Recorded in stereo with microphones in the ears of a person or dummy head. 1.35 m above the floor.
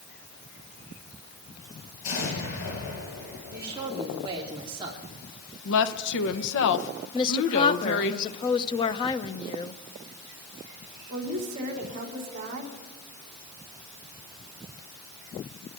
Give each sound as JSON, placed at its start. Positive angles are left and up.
{"t": 2.0, "sound": "an explosion", "side_deg": 80, "distance_m": 6.0}
{"t": 3.5, "sound": "a man speaking", "side_deg": -20, "distance_m": 3.0}
{"t": 5.7, "sound": "a woman speaking", "side_deg": 70, "distance_m": 1.0}
{"t": 7.1, "sound": "a woman speaking", "side_deg": 25, "distance_m": 0.8}
{"t": 11.1, "sound": "a woman speaking", "side_deg": -35, "distance_m": 3.5}